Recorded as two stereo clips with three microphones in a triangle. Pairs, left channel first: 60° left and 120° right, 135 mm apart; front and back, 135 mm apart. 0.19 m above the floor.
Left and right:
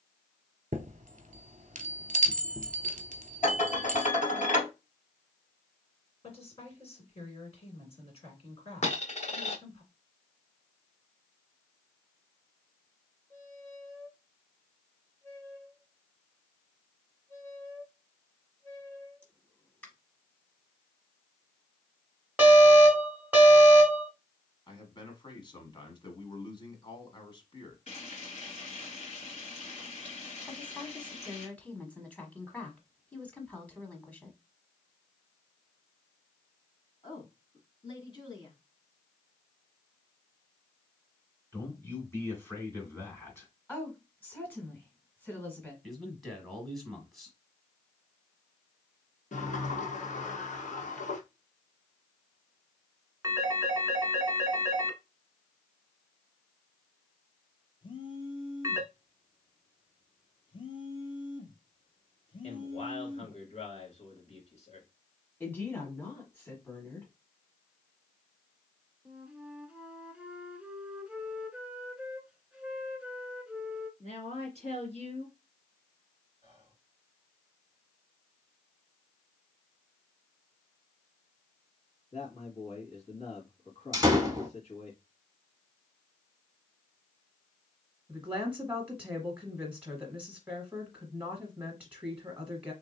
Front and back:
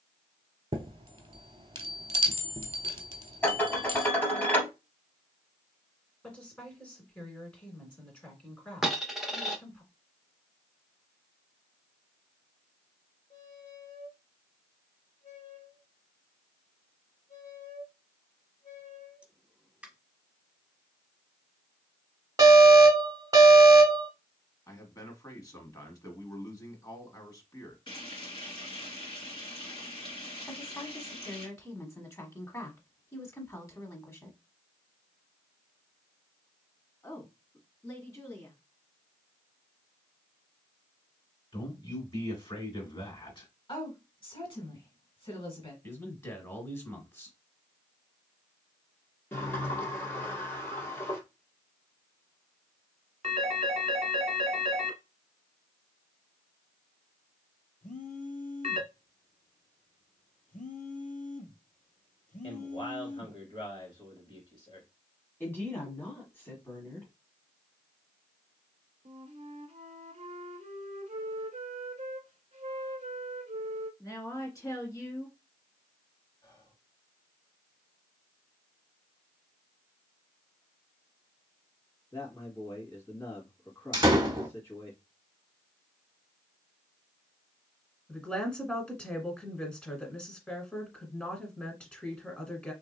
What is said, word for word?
But despite his superior attainments in the tracking craft, he was compelled. I have been afraid sometimes that we were losing all our spirit. But despite his superior attainments in the tracking craft, he was compelled to relinquish it. Oh, Lady Julia. Don't you be afraid of that. Oh, certainly, said Elizabeth. He's been dead all these months. And wild hunger drives over the beauty, sir. Indeed I'm not, said Bernard. Now I tell you. That, my boy, is the nub or crux of the situation. But a glance about the table convinced her that Missus Fairford could not have meant to treat her other guests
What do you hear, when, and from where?
0.7 s a chime: 135° right, 0.7 m
3.4 s dishes clattering: 75° left, 2.5 m
6.2 s a woman speaking: 80° left, 2.5 m
8.8 s a dropped coin: 90° left, 1.5 m
13.3 s a squeak: 5° right, 1.5 m
19.2 s a pop: 120° left, 0.8 m
22.4 s an alarm: straight behind, 1.2 m
24.7 s a man speaking: 40° left, 1.3 m
27.9 s frying: 45° left, 2.5 m
30.5 s a woman speaking: straight ahead, 1.1 m
37.0 s a woman speaking: 50° left, 1.8 m
41.5 s a man speaking: straight ahead, 2.0 m
43.7 s a woman speaking: 10° right, 2.0 m
45.8 s a man speaking: 25° right, 1.5 m
49.3 s a sliding door: 75° left, 2.0 m
53.2 s a phone ringing: straight behind, 0.9 m
57.8 s a phone buzzing: 10° left, 1.2 m
62.4 s a man speaking: 45° left, 2.5 m
65.4 s a woman speaking: 30° left, 1.5 m
69.0 s a flute: 160° left, 0.7 m
74.0 s a woman speaking: 60° left, 2 m
76.4 s whispering: 55° left, 2.5 m
82.1 s a man speaking: 60° left, 2 m
83.9 s a door slam: 155° right, 0.9 m
88.1 s a woman speaking: 60° right, 1.0 m